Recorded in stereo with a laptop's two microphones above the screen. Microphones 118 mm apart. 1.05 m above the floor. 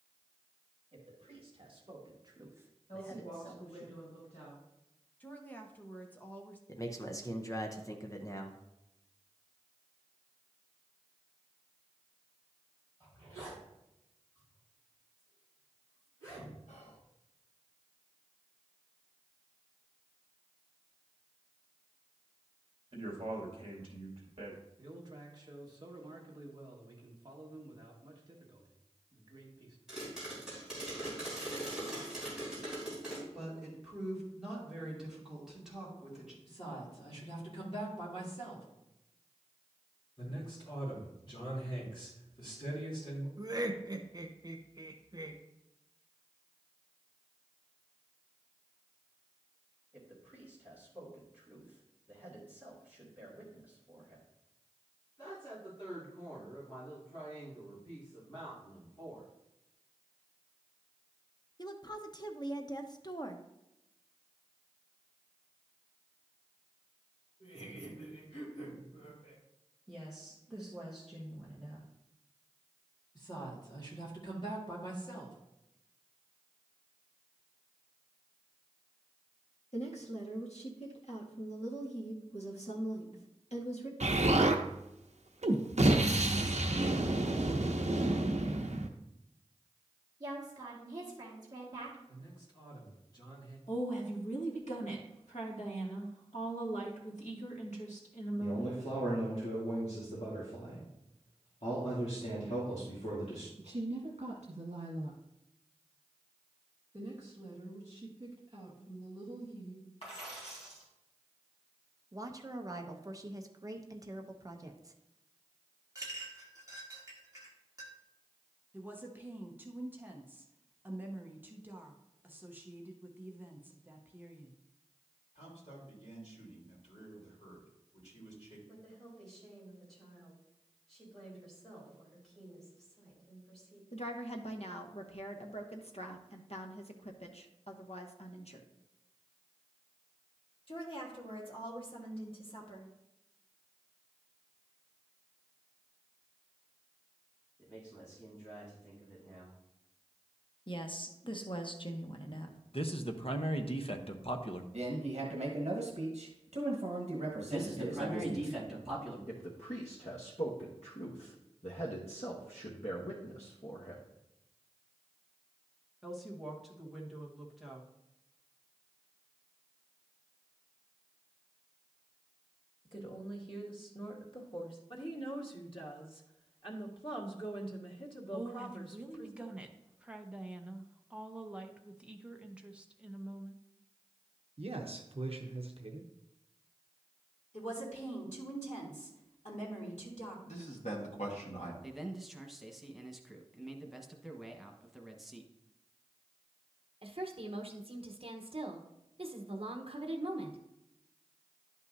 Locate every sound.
0.9 s a man speaking: 55° right (ahead or behind), 2 m; by 3.9 s 65° left (ahead or behind), 1.0 m
2.9 s a woman speaking: 70° left (ahead or behind), 4.5 m
5.2 s a woman speaking: 15° left (ahead or behind), 0.7 m
6.7 s a man speaking: 25° left (ahead or behind), 0.7 m
13.0 s a zipper: 25° left (ahead or behind), 3 m
16.7 s whispering: 75° left (ahead or behind), 0.7 m
22.9 s a man speaking: 45° right (ahead or behind), 2 m
24.8 s a man speaking: 35° right (ahead or behind), 1.5 m
29.9 s a pop: 5° right (ahead or behind), 3.5 m
33.3 s a woman speaking: 5° right (ahead or behind), 2.5 m
36.5 s a woman speaking: 55° left (ahead or behind), 2.5 m
40.2 s a man speaking: 45° left (ahead or behind), 3 m
43.4 s laughter: 35° right (ahead or behind), 0.9 m
49.9 s a man speaking: 15° right (ahead or behind), 2.5 m
55.2 s a woman speaking: 35° left (ahead or behind), 3.5 m
61.6 s a woman speaking: 35° left (ahead or behind), 0.9 m
67.4 s laughter: 60° left (ahead or behind), 3.5 m
69.9 s a woman speaking: 5° right (ahead or behind), 1.2 m
73.2 s a woman speaking: 35° left (ahead or behind), 1.7 m
79.7 s a woman speaking: 65° left (ahead or behind), 1.9 m
84.0 s an explosion: 75° right (ahead or behind), 0.7 m
90.2 s a woman speaking: 30° right (ahead or behind), 1.9 m
92.1 s a man speaking: 35° left (ahead or behind), 2.5 m
93.7 s a woman speaking: 80° left, 2 m
98.4 s a man speaking: 60° left (ahead or behind), 2.5 m
103.6 s a woman speaking: 65° right (ahead or behind), 1.3 m
106.9 s a woman speaking: 25° right (ahead or behind), 1.2 m
110.0 s a dropped coin: 55° left (ahead or behind), 3.5 m
112.1 s a woman speaking: 30° right (ahead or behind), 0.7 m
116.0 s a clink: 30° right (ahead or behind), 1.2 m
118.7 s a woman speaking: 15° right (ahead or behind), 0.8 m
125.3 s a man speaking: 75° left (ahead or behind), 3.5 m
128.7 s a woman speaking: 5° left (ahead or behind), 3.5 m
133.9 s a woman speaking: 60° left (ahead or behind), 0.9 m
140.7 s a woman speaking: 50° left (ahead or behind), 1.5 m
147.6 s a man speaking: 25° left (ahead or behind), 3.5 m
150.7 s a woman speaking: 45° left (ahead or behind), 0.9 m
152.7 s a man speaking: 50° left (ahead or behind), 0.7 m
154.7 s a man speaking: 60° right (ahead or behind), 1.4 m
157.5 s a man speaking: 5° right (ahead or behind), 2.5 m
159.3 s a man speaking: 65° left (ahead or behind), 1.1 m
166.0 s a woman speaking: centre (ahead or behind), 1.2 m
172.8 s a woman speaking: 45° left (ahead or behind), 1.9 m
174.9 s a woman speaking: 45° left (ahead or behind), 1.7 m
178.3 s a woman speaking: 10° right (ahead or behind), 0.6 m
184.6 s a man speaking: 55° right (ahead or behind), 0.7 m
187.5 s a woman speaking: 85° left, 3 m
190.5 s a man speaking: 70° left (ahead or behind), 1.7 m
191.8 s a man speaking: centre (ahead or behind), 1.2 m
197.0 s a woman speaking: 50° right (ahead or behind), 0.9 m